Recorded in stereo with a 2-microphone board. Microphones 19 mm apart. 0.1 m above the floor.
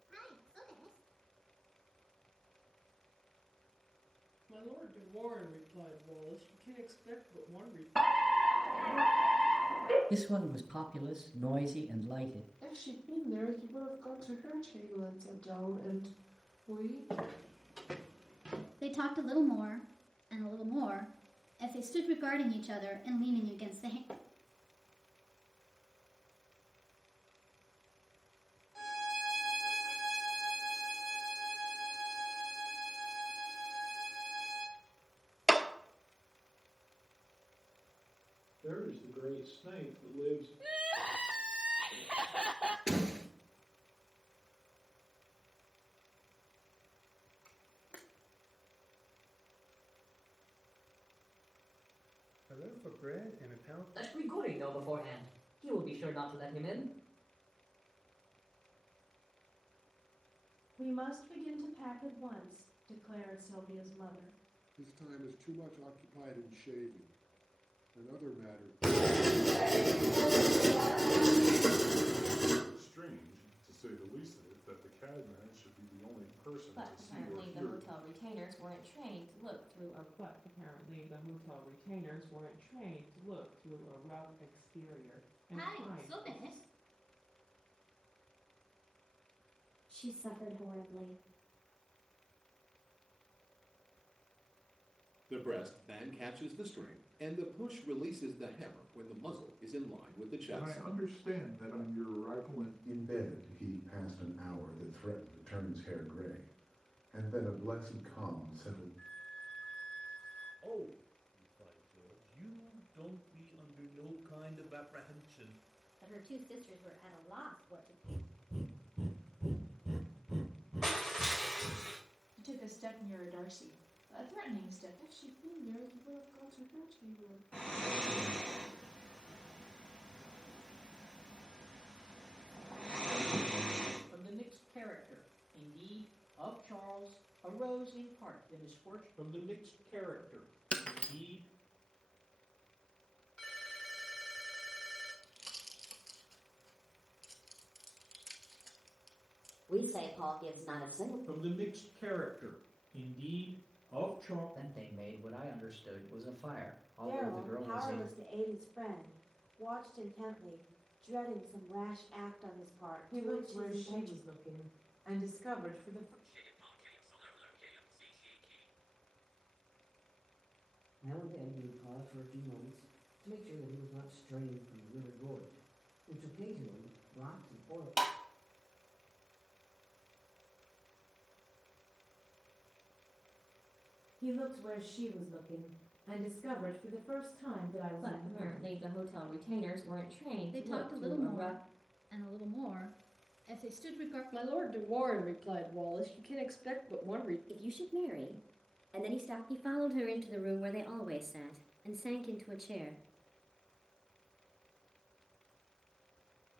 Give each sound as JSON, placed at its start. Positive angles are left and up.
{"t": 0.1, "sound": "a woman speaking", "side_deg": 30, "distance_m": 1.6}
{"t": 4.5, "sound": "a woman speaking", "side_deg": 0, "distance_m": 2.0}
{"t": 8.0, "sound": "a fire alarm", "side_deg": 30, "distance_m": 3.0}
{"t": 10.1, "sound": "a man speaking", "side_deg": -25, "distance_m": 1.4}
{"t": 12.6, "sound": "a woman speaking", "side_deg": 40, "distance_m": 4.5}
{"t": 17.1, "sound": "footsteps", "side_deg": 25, "distance_m": 1.8}
{"t": 18.8, "sound": "a woman speaking", "side_deg": -10, "distance_m": 1.2}
{"t": 24.1, "sound": "a splash", "side_deg": 60, "distance_m": 2.5}
{"t": 28.8, "sound": "a violin", "side_deg": 10, "distance_m": 4.5}
{"t": 35.5, "sound": "a clap", "side_deg": 10, "distance_m": 1.2}
{"t": 38.6, "sound": "a man speaking", "side_deg": 55, "distance_m": 3.5}
{"t": 40.6, "sound": "crying", "side_deg": -60, "distance_m": 0.6}
{"t": 42.9, "sound": "a door slam", "side_deg": 35, "distance_m": 1.1}
{"t": 47.5, "sound": "a camera shutter", "side_deg": 75, "distance_m": 1.8}
{"t": 52.5, "sound": "a man speaking", "side_deg": -10, "distance_m": 1.4}
{"t": 54.0, "sound": "a man speaking", "side_deg": 30, "distance_m": 3.5}
{"t": 60.8, "sound": "a woman speaking", "side_deg": 55, "distance_m": 4.0}
{"t": 64.8, "sound": "a man speaking", "side_deg": -10, "distance_m": 1.6}
{"t": 68.8, "sound": "writing", "side_deg": 20, "distance_m": 3.0}
{"t": 72.7, "sound": "a man speaking", "side_deg": 30, "distance_m": 3.5}
{"t": 76.8, "sound": "a woman speaking", "side_deg": 15, "distance_m": 3.5}
{"t": 80.2, "sound": "a woman speaking", "side_deg": 55, "distance_m": 2.0}
{"t": 85.5, "sound": "a woman speaking", "side_deg": 40, "distance_m": 2.0}
{"t": 89.9, "sound": "a woman speaking", "side_deg": 30, "distance_m": 3.0}
{"t": 95.3, "sound": "a man speaking", "side_deg": -10, "distance_m": 1.7}
{"t": 100.5, "sound": "a man speaking", "side_deg": 20, "distance_m": 4.5}
{"t": 102.8, "sound": "a man speaking", "side_deg": 50, "distance_m": 4.0}
{"t": 109.0, "sound": "a flute", "side_deg": 70, "distance_m": 3.5}
{"t": 110.6, "sound": "a man speaking", "side_deg": -10, "distance_m": 1.5}
{"t": 116.0, "sound": "a woman speaking", "side_deg": 45, "distance_m": 2.5}
{"t": 118.0, "sound": "breathing", "side_deg": -5, "distance_m": 1.1}
{"t": 120.8, "sound": "crushing", "side_deg": 25, "distance_m": 4.0}
{"t": 122.4, "sound": "a woman speaking", "side_deg": 45, "distance_m": 4.0}
{"t": 125.0, "sound": "a woman speaking", "side_deg": 15, "distance_m": 4.0}
{"t": 127.5, "sound": "snoring", "side_deg": 60, "distance_m": 4.0}
{"t": 134.1, "sound": "a man speaking", "side_deg": 55, "distance_m": 3.5}
{"t": 139.2, "sound": "a man speaking", "side_deg": 30, "distance_m": 3.5}
{"t": 140.7, "sound": "breaking glass", "side_deg": 50, "distance_m": 1.1}
{"t": 143.4, "sound": "a ringtone", "side_deg": 35, "distance_m": 5.5}
{"t": 145.2, "sound": "a pop", "side_deg": 10, "distance_m": 1.1}
{"t": 149.7, "sound": "a woman speaking", "side_deg": 65, "distance_m": 3.0}
{"t": 151.3, "sound": "a man speaking", "side_deg": 15, "distance_m": 4.0}
{"t": 154.6, "sound": "a man speaking", "side_deg": 25, "distance_m": 3.5}
{"t": 157.1, "sound": "a woman speaking", "side_deg": 30, "distance_m": 3.0}
{"t": 163.1, "sound": "a woman speaking", "side_deg": 40, "distance_m": 4.5}
{"t": 166.2, "sound": "whispering", "side_deg": -15, "distance_m": 1.2}
{"t": 171.0, "sound": "a man speaking", "side_deg": 35, "distance_m": 4.5}
{"t": 178.0, "sound": "tapping", "side_deg": -10, "distance_m": 1.3}
{"t": 184.2, "sound": "a woman speaking", "side_deg": 15, "distance_m": 4.0}
{"t": 188.0, "sound": "a woman speaking", "side_deg": 10, "distance_m": 4.0}
{"t": 190.5, "sound": "a woman speaking", "side_deg": 30, "distance_m": 1.3}
{"t": 194.3, "sound": "a woman speaking", "side_deg": 15, "distance_m": 1.7}
{"t": 197.5, "sound": "a woman speaking", "side_deg": -5, "distance_m": 1.5}
{"t": 199.5, "sound": "a woman speaking", "side_deg": 0, "distance_m": 1.5}